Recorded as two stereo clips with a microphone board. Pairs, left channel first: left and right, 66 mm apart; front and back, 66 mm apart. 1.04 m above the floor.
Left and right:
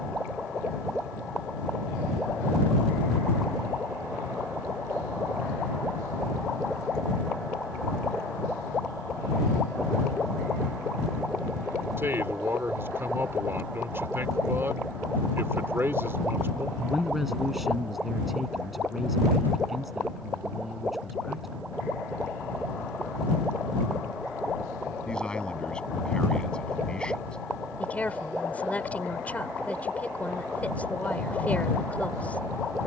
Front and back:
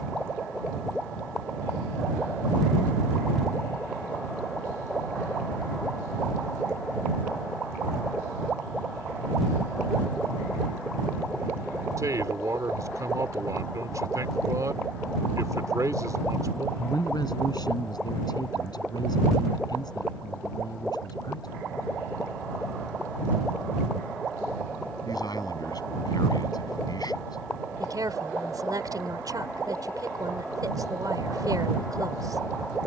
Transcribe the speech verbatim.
The water has come up a lot, don't you think, Claude? If it raises much more. And when the resolution was there taken to raise everything up against that point of the wall, which was practical. These islanders were variant Phoenicians. Be careful in selecting your chuck that you pick one that fits the wire fairly close.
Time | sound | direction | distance
12.0 | a man speaking | 145° right | ?
16.8 | a man speaking | 5° right | ?
25.1 | a man speaking | 10° left | ?
27.8 | a woman speaking | 155° left | ?